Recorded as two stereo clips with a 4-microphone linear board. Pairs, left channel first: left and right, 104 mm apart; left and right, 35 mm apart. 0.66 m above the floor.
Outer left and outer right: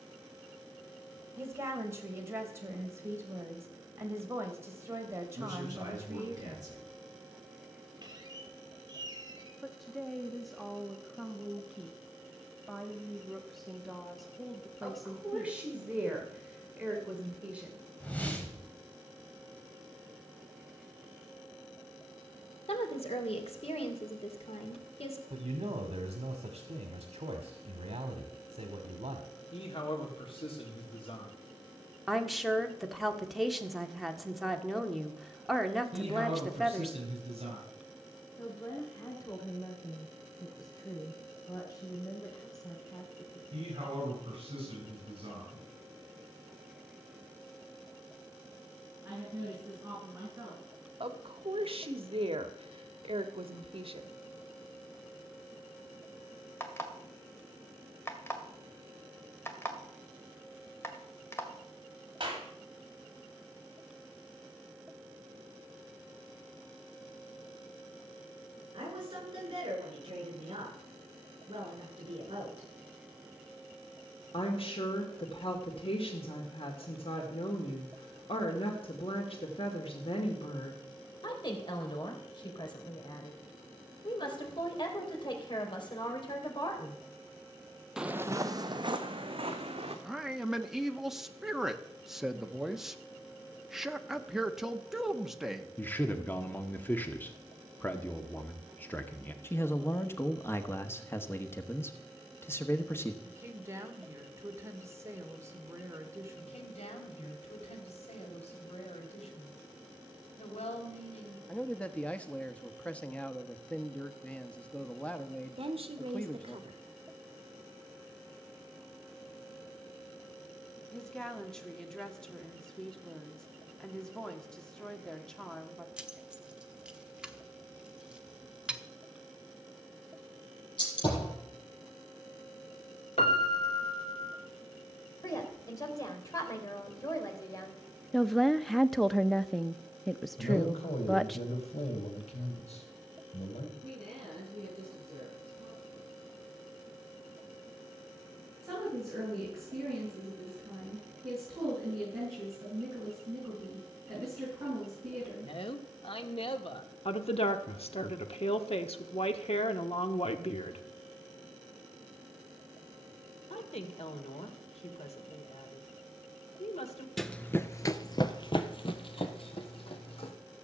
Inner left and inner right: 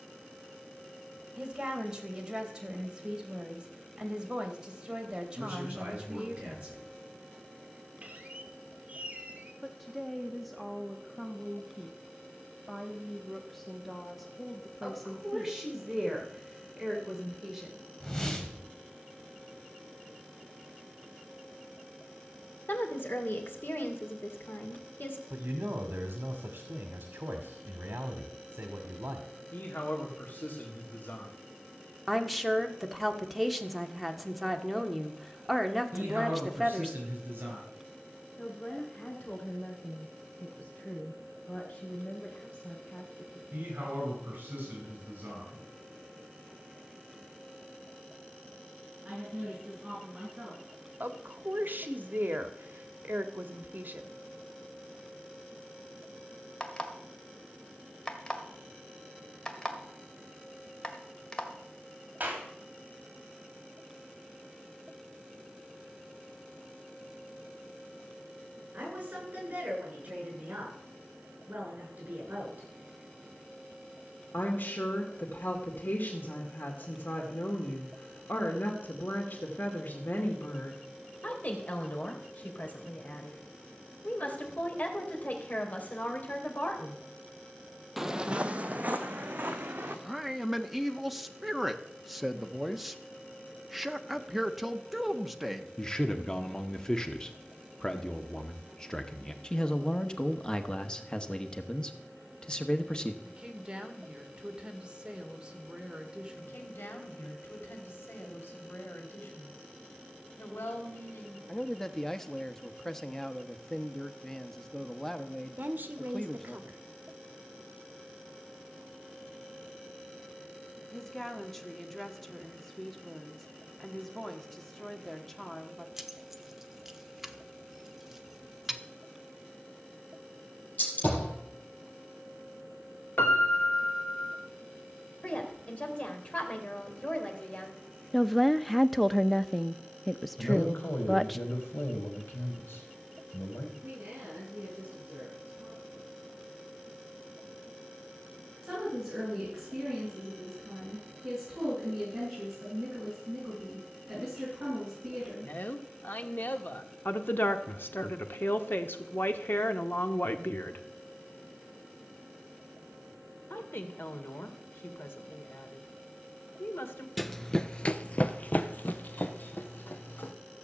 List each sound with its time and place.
1.4 s a woman speaking: 25° right (ahead or behind), 3 m
5.3 s a man speaking: 35° right (ahead or behind), 10 m
8.0 s a squeak: 40° right (ahead or behind), 1.8 m
9.6 s a woman speaking: centre (ahead or behind), 1.3 m
14.8 s a woman speaking: 10° right (ahead or behind), 2.5 m
18.0 s a whoosh: 15° left (ahead or behind), 2.5 m
22.7 s a woman speaking: 65° left (ahead or behind), 2.5 m
25.3 s a man speaking: 70° right (ahead or behind), 1.6 m
29.5 s a man speaking: 50° left (ahead or behind), 1.9 m
32.1 s a woman speaking: centre (ahead or behind), 1.6 m
35.9 s a man speaking: 65° right (ahead or behind), 5.5 m
38.4 s a woman speaking: 35° left (ahead or behind), 5 m
43.5 s a man speaking: 55° right (ahead or behind), 6.5 m
49.0 s a woman speaking: 25° right (ahead or behind), 7 m
51.0 s a woman speaking: 55° right (ahead or behind), 1.4 m
56.6 s an alarm clock: 20° left (ahead or behind), 1.9 m
62.2 s a clap: 45° right (ahead or behind), 3 m
68.7 s a woman speaking: 45° right (ahead or behind), 8.5 m
74.3 s a woman speaking: 55° left (ahead or behind), 2 m
81.2 s a woman speaking: 45° left (ahead or behind), 3.5 m
88.0 s footsteps: 5° right (ahead or behind), 0.8 m; by 89.9 s 55° right (ahead or behind), 2.5 m
90.0 s a man speaking: 5° right (ahead or behind), 1.0 m
95.8 s a man speaking: 15° left (ahead or behind), 1.2 m
99.4 s a man speaking: 20° left (ahead or behind), 1.2 m
103.2 s a woman speaking: 25° right (ahead or behind), 2 m
106.4 s a woman speaking: 75° left (ahead or behind), 3 m
111.5 s a man speaking: 10° left (ahead or behind), 0.9 m
115.6 s a woman speaking: 60° right (ahead or behind), 1.7 m
120.9 s a woman speaking: 5° left (ahead or behind), 1.5 m
126.0 s keys jangling: 10° right (ahead or behind), 0.9 m
130.8 s a gunshot: 45° left (ahead or behind), 4.5 m
133.2 s a piano: 60° left (ahead or behind), 2.5 m
135.2 s a woman speaking: 30° left (ahead or behind), 3 m
138.1 s a woman speaking: centre (ahead or behind), 0.5 m
140.4 s a man speaking: 80° left, 3 m
143.8 s a woman speaking: 60° right (ahead or behind), 8.5 m
148.6 s a woman speaking: 25° right (ahead or behind), 6 m
155.4 s a man speaking: 55° left (ahead or behind), 1.4 m
157.1 s a woman speaking: 65° left (ahead or behind), 1.2 m
163.5 s a woman speaking: 70° left (ahead or behind), 2.0 m
167.2 s running footsteps: centre (ahead or behind), 0.6 m; by 170.3 s 60° left (ahead or behind), 2 m